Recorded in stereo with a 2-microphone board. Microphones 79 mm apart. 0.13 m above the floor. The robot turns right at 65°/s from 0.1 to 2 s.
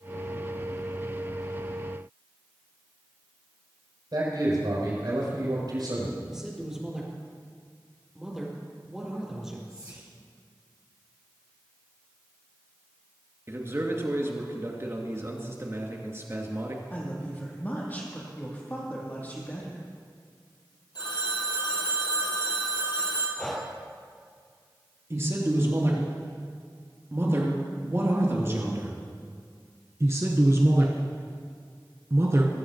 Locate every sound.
4.1 s a man speaking: 60° right (ahead or behind), 6.5 m
6.2 s a man speaking: 5° right (ahead or behind), 4 m
9.7 s whispering: 45° right (ahead or behind), 1.9 m
13.5 s a man speaking: 35° right (ahead or behind), 2.5 m
16.9 s a woman speaking: 20° left (ahead or behind), 4 m
20.9 s a phone ringing: 70° left (ahead or behind), 2.5 m
23.4 s breathing: 10° left (ahead or behind), 1.8 m
25.1 s a man speaking: 35° right (ahead or behind), 3 m
30.0 s a man speaking: 40° right (ahead or behind), 1.6 m